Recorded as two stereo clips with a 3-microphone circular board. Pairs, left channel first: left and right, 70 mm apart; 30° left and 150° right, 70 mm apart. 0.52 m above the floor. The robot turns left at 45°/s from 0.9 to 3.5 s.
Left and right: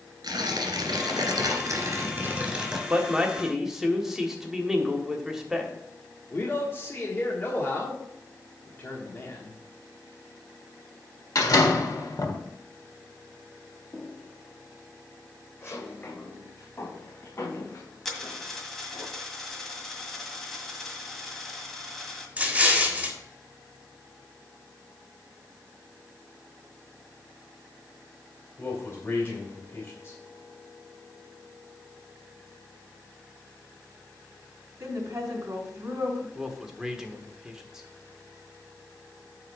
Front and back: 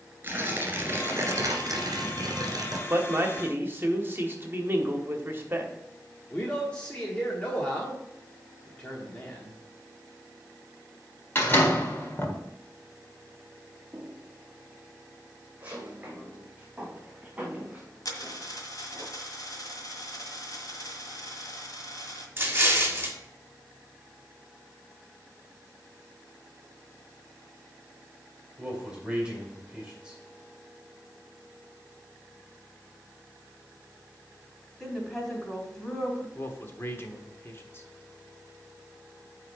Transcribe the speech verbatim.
But my pity soon ceased to be mingled with respect. "We don't see it here nohow," returned the man. Wolf was raging with impatience. Then the peasant girl threw open... Wolf was raging with impatience.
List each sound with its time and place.
0.2 s tearing paper: 95° right, 2 m; by 2.8 s straight behind, 2 m
2.9 s a man speaking: 140° right, 1.3 m; by 5.7 s 170° right, 1.3 m
6.3 s a man speaking: 85° left, 1.3 m
11.3 s a door slam: 80° left, 1.3 m
13.9 s footsteps: 160° left, 0.8 m; by 19.1 s 135° left, 4 m
18.1 s a dropped coin: straight ahead, 1.6 m
22.4 s an explosion: 140° right, 1.4 m
28.6 s a man speaking: 140° left, 2 m
34.8 s a woman speaking: 50° right, 3 m
36.4 s a man speaking: 10° right, 1.1 m